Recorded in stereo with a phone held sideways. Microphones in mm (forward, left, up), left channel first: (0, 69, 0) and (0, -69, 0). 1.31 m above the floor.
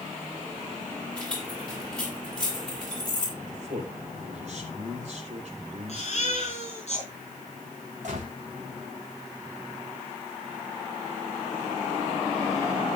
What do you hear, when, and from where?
1.2 s keys jangling: 5° left (ahead or behind), 8 m
3.4 s a man speaking: 55° right (ahead or behind), 5 m
5.9 s a baby crying: 55° left (ahead or behind), 7 m
8.0 s a gunshot: 65° right (ahead or behind), 3.5 m